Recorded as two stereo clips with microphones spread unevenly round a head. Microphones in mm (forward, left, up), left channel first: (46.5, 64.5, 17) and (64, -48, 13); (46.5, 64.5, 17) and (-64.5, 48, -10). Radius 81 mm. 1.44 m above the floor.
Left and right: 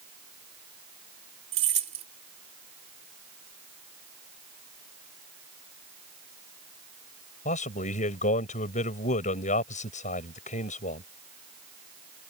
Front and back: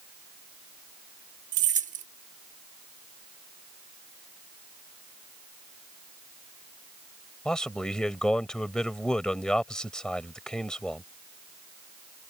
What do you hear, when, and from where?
1.5 s keys jangling: 135° right
7.5 s a man speaking: 90° left